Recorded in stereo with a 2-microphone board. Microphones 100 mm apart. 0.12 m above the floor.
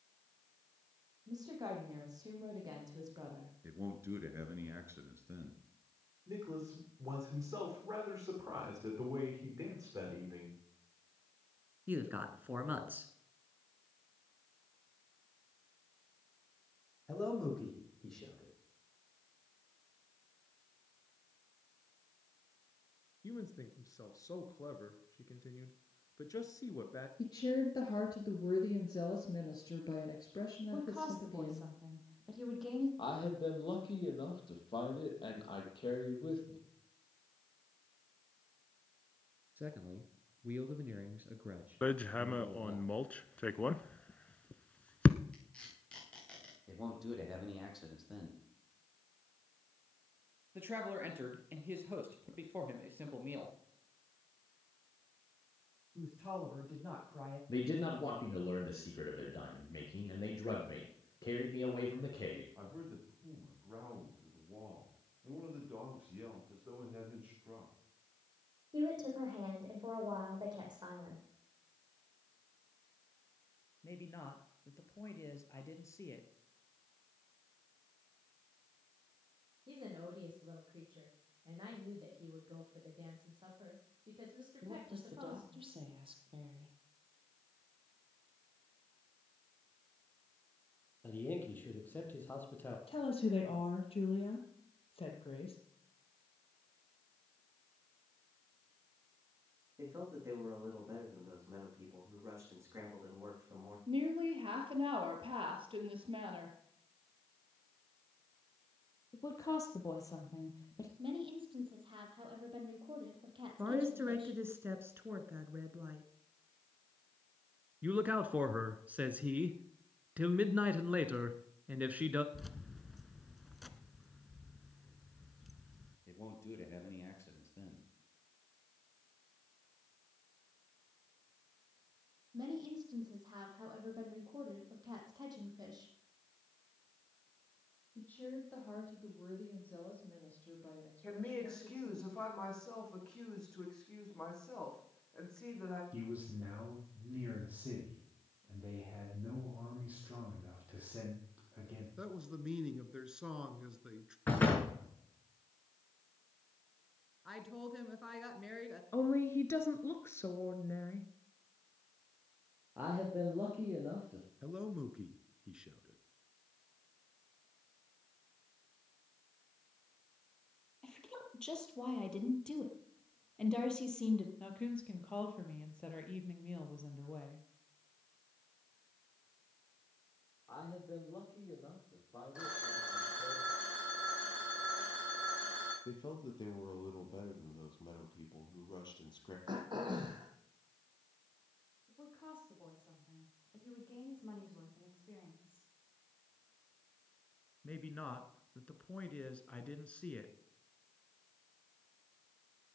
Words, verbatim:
Mister Gardiner soon wrote again to his brother. It won't do to have any accidents then. Nicholas was himself rather surprised at the way he danced that evening. You've got four months. Hello, Mookie, he shouted. Humans think themselves so clever, she continued, but just see what bad... He cheered the heart of the worthy and zealous minister by an expression of his sympathy. Would cost the boy something, but he would gain... I had been lucky enough to find it, and I'd carry it with me. Secondly, wield of veneerings a grudge. Sledgehammer on mulch, take one. It won't do to have any accidents then. The traveler entered, and his host put before him a simple meal. Ruth Tolliver did not cry it. They did not want me to learn the secret of their diamond making, and they drugged me, carried me away from the cave. I heard the puma growling through the wall, and one of the dogs yelped as though it had been struck. Hewitt took her hand, and for a while they kept silent. Maybe not, but the point is, I didn't see it. He's an odious little creature, and I knew that he would go for the dance and supper, because Mister Peck was supposed... What does the doctor say? Asked Mary. And a Yankee should accept his hospitality. Tell us who they are, Julia, said Grace. They felt that they were a little better than those meadow people who rushed and scrambled and worked for more. Nearly half an hour passed in this manner. It would cost the boy something, but many instances have, however, been recorded of cats. Varus directed his steps toward that red light. You look out for her, says he, till midnight and later, and if she does... It won't do to have any accidents then. Many instances have, however, been recorded of cats catching fish. He cheered the heart of the worthy and zealous minister by an expression... Can me excuse if I myself accuse to excuse myself, and see that I... He was now near the city, and they had no army strong enough to send against... That was the meaning of their song as they... I told him if I got married... I... Only he doesn't look so ordinary. I have been lucky enough to... Hello, Mookie, he shouted. Just why I didn't do it. And Darcy seemed to... Now Coonskin called for me and said our evening meal was underway. I have been lucky enough to find it. They felt that they were a little better than those meadow people who rushed and scrambled. It would cost the boy something, but he would gain his money's worth in experience. Maybe not, but the point is, I didn't see it.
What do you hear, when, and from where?
1.3 s a woman speaking: 35° right (ahead or behind), 5.5 m
3.6 s a man speaking: 25° right (ahead or behind), 1.7 m
6.3 s a man speaking: 30° right (ahead or behind), 7.5 m
11.9 s a man speaking: 20° right (ahead or behind), 1.5 m
17.1 s a man speaking: 5° left (ahead or behind), 6 m
23.2 s a man speaking: 35° left (ahead or behind), 1.6 m
27.2 s a woman speaking: 40° left (ahead or behind), 2 m
30.6 s a woman speaking: centre (ahead or behind), 4.5 m
33.0 s a man speaking: 50° left (ahead or behind), 4 m
39.6 s a man speaking: 20° right (ahead or behind), 1.4 m
41.8 s hammering: 15° left (ahead or behind), 0.6 m
45.3 s tape being pulled: 10° left (ahead or behind), 7 m
46.7 s a man speaking: 5° right (ahead or behind), 4 m
50.5 s a man speaking: 20° right (ahead or behind), 2.5 m
56.0 s a man speaking: 10° right (ahead or behind), 7 m
57.5 s a man speaking: 40° left (ahead or behind), 2.5 m
62.5 s a man speaking: 15° right (ahead or behind), 7 m
68.7 s a woman speaking: 45° right (ahead or behind), 6.5 m
73.8 s a man speaking: 30° left (ahead or behind), 2.5 m
79.7 s a woman speaking: 50° right (ahead or behind), 5 m
84.6 s a woman speaking: 60° right (ahead or behind), 3 m
91.0 s a man speaking: 20° left (ahead or behind), 3.5 m
92.9 s a woman speaking: 65° left (ahead or behind), 3 m
99.8 s a man speaking: 25° right (ahead or behind), 8 m
103.9 s a woman speaking: 60° right (ahead or behind), 3 m
109.1 s a woman speaking: 35° left (ahead or behind), 2.5 m
111.0 s a woman speaking: 55° right (ahead or behind), 4 m
113.6 s a woman speaking: 25° right (ahead or behind), 1.6 m
117.8 s a man speaking: 15° right (ahead or behind), 1.1 m
122.3 s keys jangling: centre (ahead or behind), 0.8 m
126.1 s a man speaking: 25° left (ahead or behind), 2.5 m
132.3 s a woman speaking: 40° right (ahead or behind), 4.5 m
137.9 s a woman speaking: 15° left (ahead or behind), 5.5 m
141.0 s a woman speaking: 5° left (ahead or behind), 6.5 m
145.9 s a man speaking: 15° right (ahead or behind), 4.5 m
152.0 s a man speaking: 5° right (ahead or behind), 1.3 m
154.3 s a door slam: 20° left (ahead or behind), 8 m
157.2 s a woman speaking: centre (ahead or behind), 1.7 m
158.9 s a woman speaking: 25° left (ahead or behind), 1.6 m
162.8 s a man speaking: 20° right (ahead or behind), 2.5 m
164.4 s a man speaking: 10° right (ahead or behind), 1.1 m
170.8 s a woman speaking: 10° left (ahead or behind), 3 m
174.4 s a woman speaking: 10° left (ahead or behind), 2.5 m
180.5 s a man speaking: 25° left (ahead or behind), 9.5 m
182.3 s a phone ringing: 10° right (ahead or behind), 3.5 m
185.8 s a man speaking: 45° left (ahead or behind), 3 m
189.5 s throat clearing: 50° right (ahead or behind), 3 m
191.9 s a woman speaking: 20° left (ahead or behind), 7 m
197.6 s a man speaking: 10° left (ahead or behind), 1.4 m